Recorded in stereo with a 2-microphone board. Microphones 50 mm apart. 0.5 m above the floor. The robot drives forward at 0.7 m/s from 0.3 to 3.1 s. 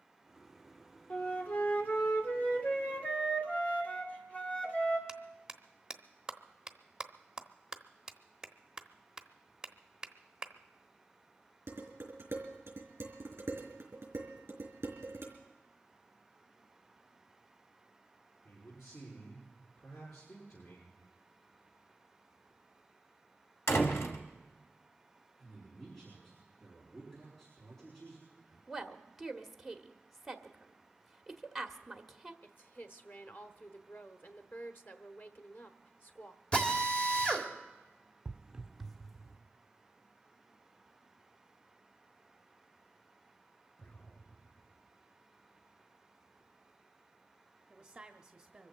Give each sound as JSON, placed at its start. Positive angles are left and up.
{"t": 1.1, "sound": "a flute", "side_deg": 40, "distance_m": 1.7}
{"t": 5.1, "sound": "a clap", "side_deg": -10, "distance_m": 0.9}
{"t": 11.7, "sound": "dishes clattering", "side_deg": -50, "distance_m": 5.0}
{"t": 18.4, "sound": "a man speaking", "side_deg": 75, "distance_m": 8.0}
{"t": 23.7, "sound": "a door slam", "side_deg": 65, "distance_m": 2.0}
{"t": 25.4, "sound": "a man speaking", "side_deg": 5, "distance_m": 7.0}
{"t": 28.7, "sound": "a woman speaking", "side_deg": 0, "distance_m": 1.3}
{"t": 32.4, "sound": "a woman speaking", "side_deg": 50, "distance_m": 1.2}
{"t": 36.5, "sound": "a drill", "side_deg": 20, "distance_m": 1.9}
{"t": 38.2, "sound": "footsteps", "side_deg": -25, "distance_m": 0.7}
{"t": 43.8, "sound": "an explosion", "side_deg": 60, "distance_m": 2.5}
{"t": 47.7, "sound": "a woman speaking", "side_deg": -15, "distance_m": 1.0}